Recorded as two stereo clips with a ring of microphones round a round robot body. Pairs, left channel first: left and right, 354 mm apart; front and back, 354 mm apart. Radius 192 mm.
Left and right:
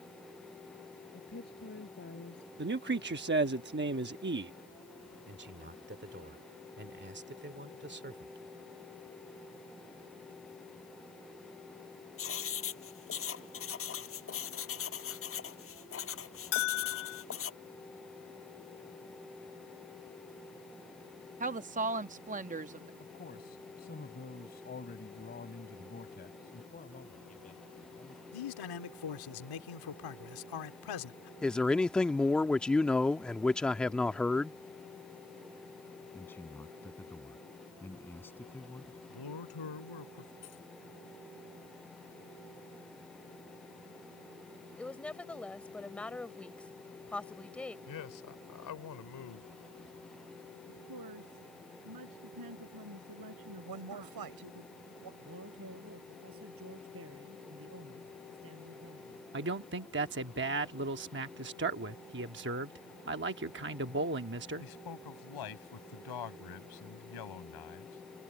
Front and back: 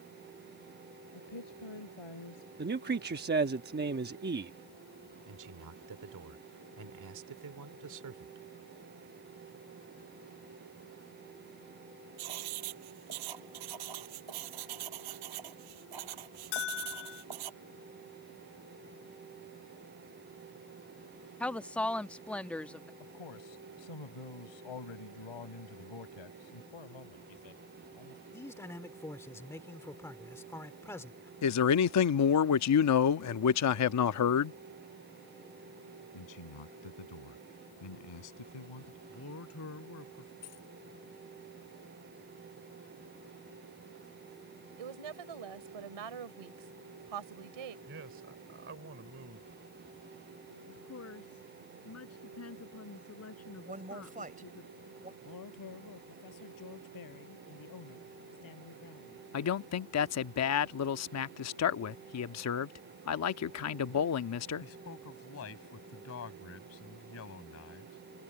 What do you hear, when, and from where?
1.1 s a woman speaking: 25° left
2.6 s a man speaking: 135° right
5.3 s a man speaking: 150° right
12.2 s writing: 145° left
16.5 s a bell: 60° left
21.4 s a woman speaking: 80° right
23.0 s a man speaking: 25° left
26.7 s a man speaking: 20° left
28.3 s a man speaking: 85° left
31.4 s a man speaking: 5° left
36.1 s a man speaking: 5° left
39.1 s a man speaking: 55° left
40.4 s keys jangling: 30° left
44.8 s a woman speaking: 175° left
47.9 s a man speaking: 120° left
50.7 s a woman speaking: 50° right
53.6 s a woman speaking: 115° right
55.2 s a man speaking: 30° right
59.3 s a man speaking: 35° right
64.6 s a man speaking: 55° left